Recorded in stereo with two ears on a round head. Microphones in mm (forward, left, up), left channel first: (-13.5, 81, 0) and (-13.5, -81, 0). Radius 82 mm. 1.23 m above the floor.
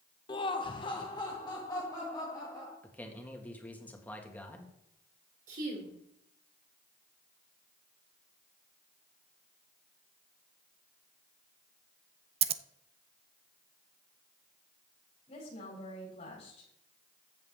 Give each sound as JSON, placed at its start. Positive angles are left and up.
{"t": 0.3, "sound": "laughter", "side_deg": 25, "distance_m": 0.6}
{"t": 2.8, "sound": "a man speaking", "side_deg": 10, "distance_m": 1.9}
{"t": 5.5, "sound": "a woman speaking", "side_deg": -45, "distance_m": 3.5}
{"t": 12.4, "sound": "scissors", "side_deg": -35, "distance_m": 0.5}
{"t": 15.3, "sound": "a woman speaking", "side_deg": 35, "distance_m": 7.5}